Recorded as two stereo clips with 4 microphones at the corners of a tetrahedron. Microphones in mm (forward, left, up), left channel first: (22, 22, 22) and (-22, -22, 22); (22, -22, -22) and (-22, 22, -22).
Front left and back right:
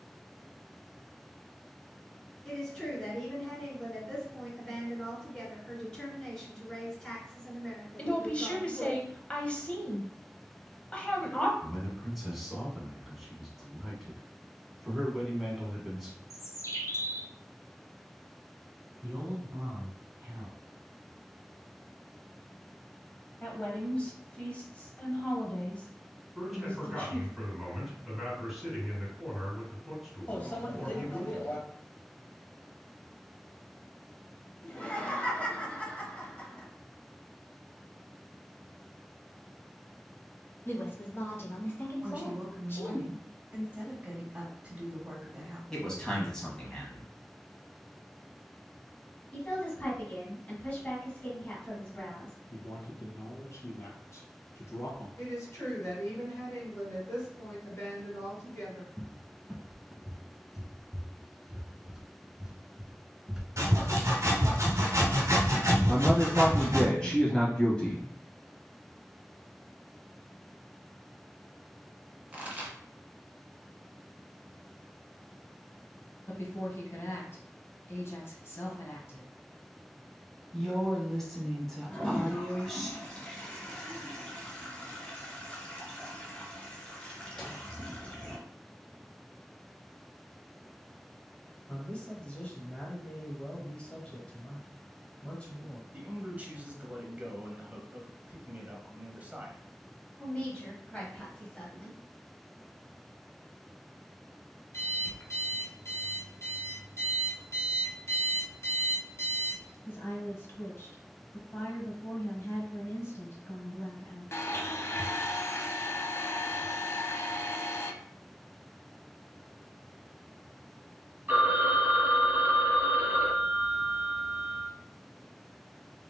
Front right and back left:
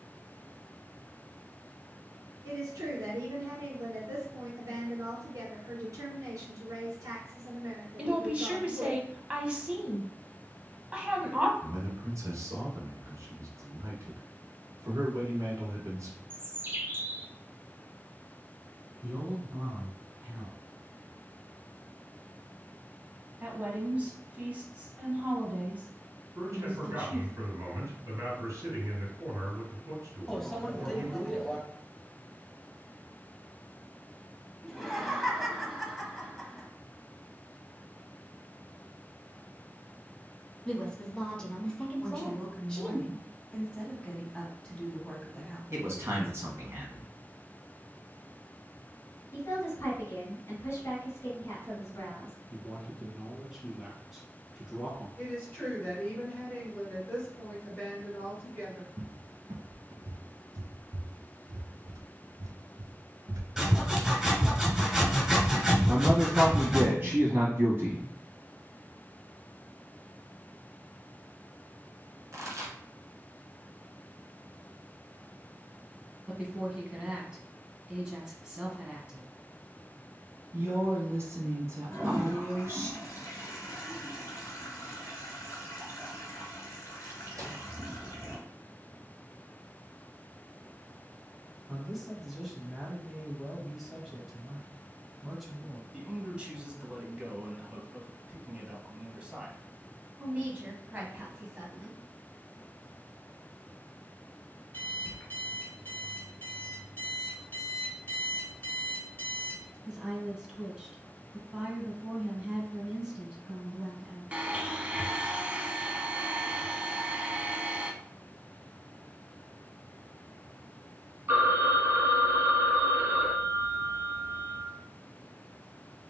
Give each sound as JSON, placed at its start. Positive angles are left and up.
{"t": 2.4, "sound": "a woman speaking", "azimuth_deg": 130, "distance_m": 2.0}
{"t": 8.0, "sound": "a woman speaking", "azimuth_deg": 90, "distance_m": 1.0}
{"t": 11.6, "sound": "a man speaking", "azimuth_deg": 140, "distance_m": 1.8}
{"t": 16.3, "sound": "a bird", "azimuth_deg": 80, "distance_m": 0.7}
{"t": 19.0, "sound": "a man speaking", "azimuth_deg": -170, "distance_m": 1.9}
{"t": 23.4, "sound": "a woman speaking", "azimuth_deg": 95, "distance_m": 1.5}
{"t": 26.4, "sound": "a man speaking", "azimuth_deg": 130, "distance_m": 2.5}
{"t": 30.3, "sound": "a microwave", "azimuth_deg": 30, "distance_m": 0.9}
{"t": 34.6, "sound": "laughter", "azimuth_deg": 40, "distance_m": 1.0}
{"t": 40.6, "sound": "a woman speaking", "azimuth_deg": 25, "distance_m": 1.2}
{"t": 42.0, "sound": "a woman speaking", "azimuth_deg": -105, "distance_m": 1.2}
{"t": 45.7, "sound": "a man speaking", "azimuth_deg": 120, "distance_m": 1.6}
{"t": 49.3, "sound": "a woman speaking", "azimuth_deg": -20, "distance_m": 1.7}
{"t": 52.5, "sound": "a man speaking", "azimuth_deg": 50, "distance_m": 1.7}
{"t": 55.2, "sound": "a woman speaking", "azimuth_deg": 20, "distance_m": 2.0}
{"t": 59.0, "sound": "a cupboard door", "azimuth_deg": 145, "distance_m": 0.8}
{"t": 63.6, "sound": "sawing", "azimuth_deg": -145, "distance_m": 1.6}
{"t": 65.9, "sound": "a man speaking", "azimuth_deg": 110, "distance_m": 1.8}
{"t": 72.3, "sound": "a pop", "azimuth_deg": 160, "distance_m": 1.6}
{"t": 76.3, "sound": "a woman speaking", "azimuth_deg": 65, "distance_m": 1.6}
{"t": 80.5, "sound": "a woman speaking", "azimuth_deg": 130, "distance_m": 1.8}
{"t": 81.9, "sound": "a toilet flushing", "azimuth_deg": -20, "distance_m": 2.0}
{"t": 87.4, "sound": "a microwave", "azimuth_deg": 125, "distance_m": 2.0}
{"t": 91.7, "sound": "a man speaking", "azimuth_deg": 45, "distance_m": 1.3}
{"t": 95.9, "sound": "a man speaking", "azimuth_deg": -170, "distance_m": 1.0}
{"t": 100.2, "sound": "a woman speaking", "azimuth_deg": 100, "distance_m": 1.2}
{"t": 104.7, "sound": "an alarm clock", "azimuth_deg": 10, "distance_m": 1.7}
{"t": 109.8, "sound": "a woman speaking", "azimuth_deg": 65, "distance_m": 1.5}
{"t": 114.3, "sound": "a blender", "azimuth_deg": 75, "distance_m": 0.6}
{"t": 121.3, "sound": "a phone ringing", "azimuth_deg": 170, "distance_m": 1.0}